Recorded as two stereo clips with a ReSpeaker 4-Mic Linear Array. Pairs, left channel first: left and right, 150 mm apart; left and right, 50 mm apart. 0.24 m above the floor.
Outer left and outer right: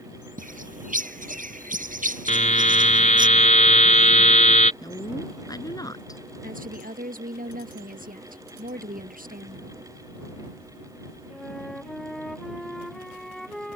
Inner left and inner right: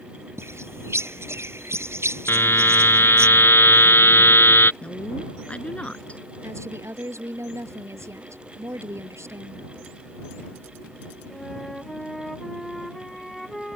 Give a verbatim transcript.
No, I do not. As to the others, we know nothing as yet, nor do we understand them.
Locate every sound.
0.4 s a bird: 65° right (ahead or behind)
2.3 s a buzzer: 55° left (ahead or behind)
4.8 s a woman speaking: 25° left (ahead or behind)
6.4 s a woman speaking: 70° right (ahead or behind)
11.3 s a flute: 5° left (ahead or behind)